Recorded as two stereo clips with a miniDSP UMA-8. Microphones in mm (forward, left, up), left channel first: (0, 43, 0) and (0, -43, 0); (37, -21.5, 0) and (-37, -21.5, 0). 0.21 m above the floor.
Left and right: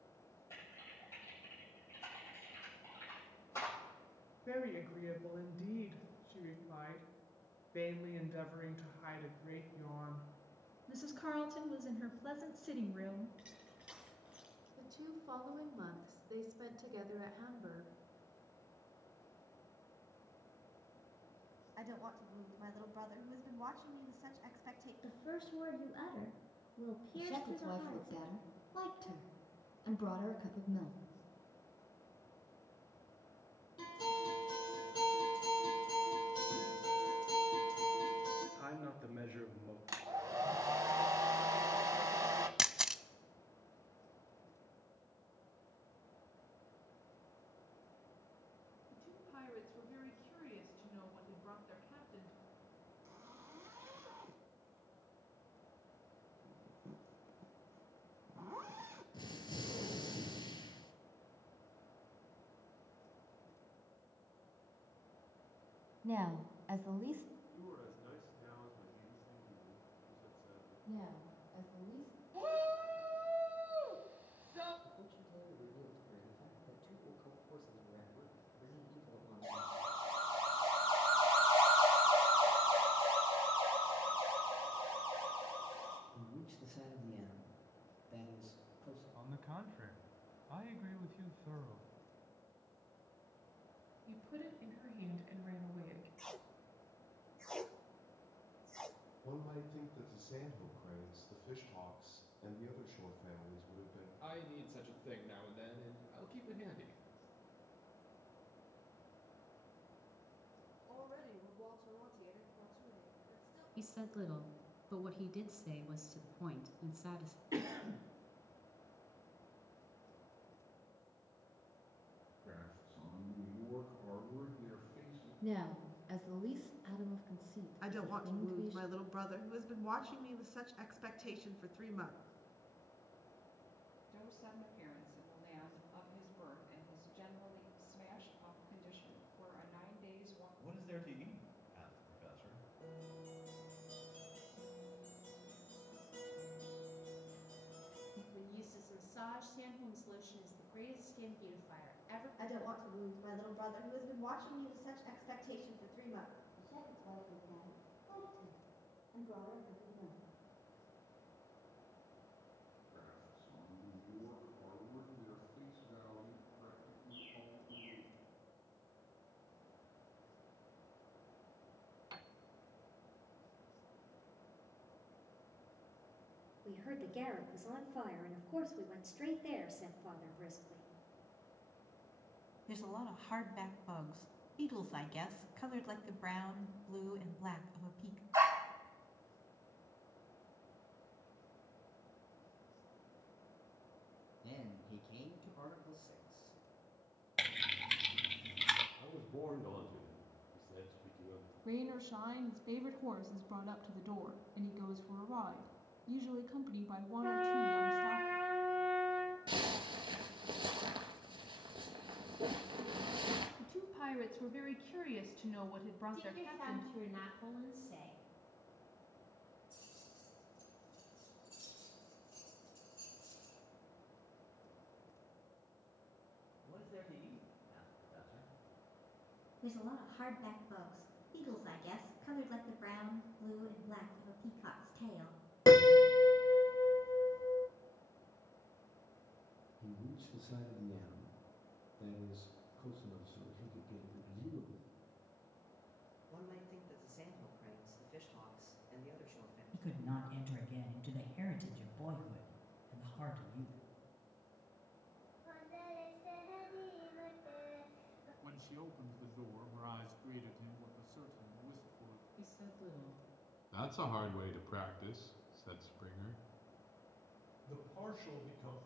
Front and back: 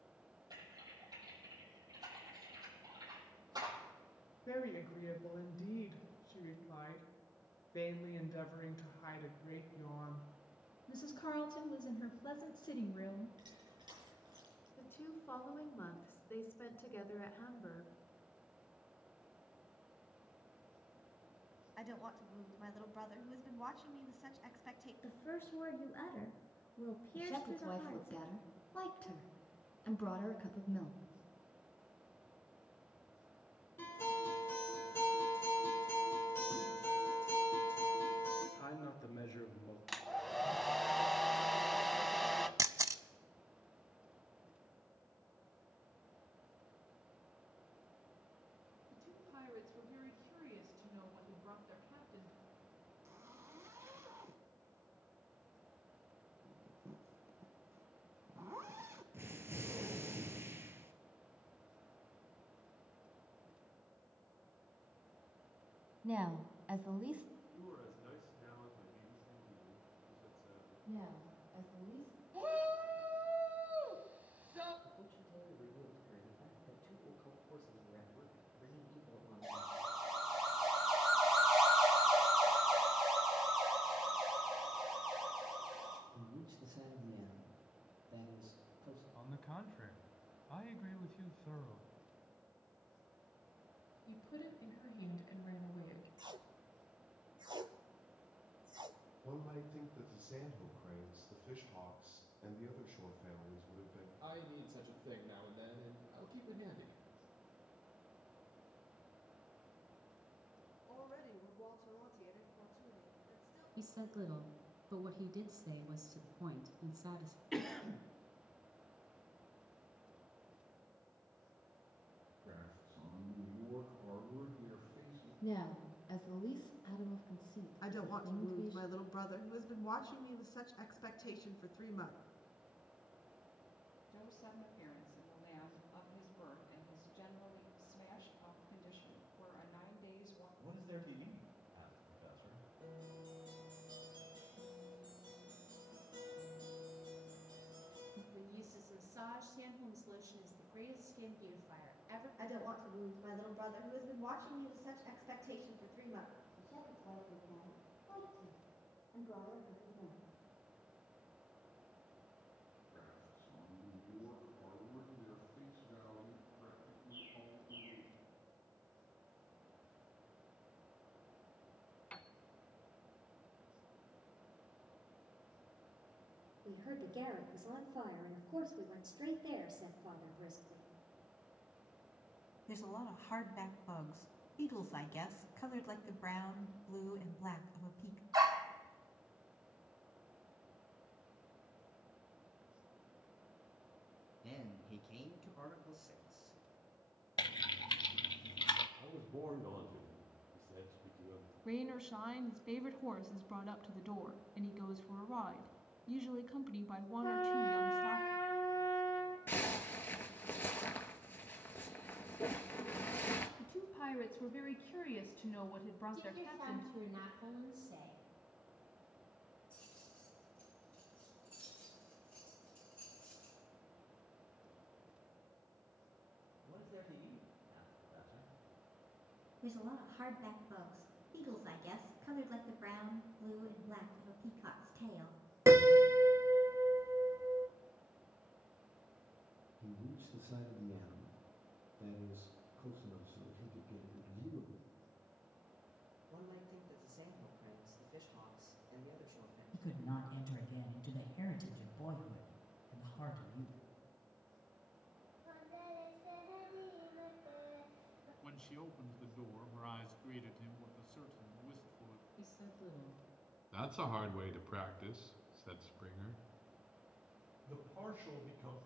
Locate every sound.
0.5 s typing on a keyboard: 150° left, 8 m
4.5 s a woman speaking: 30° left, 3 m
10.9 s a woman speaking: straight ahead, 2.5 m
13.4 s crushing: 170° right, 5 m
14.8 s a woman speaking: 55° right, 1.8 m
21.8 s a woman speaking: 95° right, 1.4 m
25.0 s a woman speaking: 60° left, 2.5 m
27.1 s a woman speaking: 70° left, 2.5 m
33.8 s a guitar: 60° left, 8 m
38.5 s a man speaking: 20° right, 3 m
39.9 s a hair dryer: 85° right, 0.9 m
42.6 s a camera shutter: 170° right, 0.5 m
48.9 s a woman speaking: 155° left, 2 m
53.0 s a zipper: 140° right, 1.1 m
59.1 s an explosion: 125° left, 0.8 m
66.0 s a woman speaking: 130° right, 1.1 m
67.5 s a man speaking: 95° left, 6.5 m
70.8 s a woman speaking: 120° left, 9 m
72.3 s a shout: 135° right, 1.1 m
74.8 s a man speaking: 70° left, 8 m
79.4 s a siren: 95° left, 9 m
86.1 s a man speaking: 170° left, 5 m
89.2 s a man speaking: 60° right, 1.1 m
94.1 s a woman speaking: 30° right, 3.5 m
96.2 s tape being pulled: 170° left, 0.7 m
99.2 s a man speaking: 110° left, 6 m
104.2 s a man speaking: 165° left, 3.5 m
110.9 s a woman speaking: 50° left, 3.5 m
113.8 s a woman speaking: 175° right, 1.7 m
117.5 s a cough: 85° right, 2.0 m
122.4 s a man speaking: 165° left, 4 m
125.4 s a woman speaking: 5° right, 3 m
127.8 s a woman speaking: 5° right, 1.8 m
134.1 s a woman speaking: 35° left, 4.5 m
140.6 s a man speaking: 170° left, 4.5 m
142.8 s a guitar: 160° left, 5 m
148.3 s a woman speaking: 140° left, 3 m
152.4 s a woman speaking: 135° left, 5.5 m
156.6 s a woman speaking: 60° left, 7.5 m
162.9 s a man speaking: 65° left, 8 m
167.1 s a bird: 130° left, 8.5 m
172.1 s a piano: 70° right, 0.8 m
176.7 s a woman speaking: 170° right, 3.5 m
182.7 s a woman speaking: 20° left, 1.5 m
188.3 s a dog barking: 150° right, 1.8 m
194.4 s a man speaking: 95° left, 2.5 m
197.4 s typing on a keyboard: straight ahead, 0.7 m
199.0 s a man speaking: 135° left, 6 m
201.7 s a woman speaking: 100° right, 1.4 m
207.2 s a trumpet: 20° right, 3 m
209.5 s a zipper: 65° right, 1.1 m
213.6 s a woman speaking: 35° left, 1.1 m
216.1 s a woman speaking: 160° left, 7.5 m
219.7 s keys jangling: 75° left, 9.5 m
226.6 s a man speaking: 140° left, 7 m
229.6 s a woman speaking: 135° left, 3 m
235.7 s a piano: 130° left, 0.7 m
239.8 s a man speaking: 120° left, 7 m
246.3 s a man speaking: 165° left, 5 m
249.7 s a man speaking: 25° left, 4.5 m
255.4 s singing: 160° left, 5.5 m
258.4 s a man speaking: 80° right, 1.5 m
262.4 s a woman speaking: 35° left, 3.5 m
263.7 s a man speaking: 105° left, 1.8 m
267.6 s a man speaking: 115° left, 7.5 m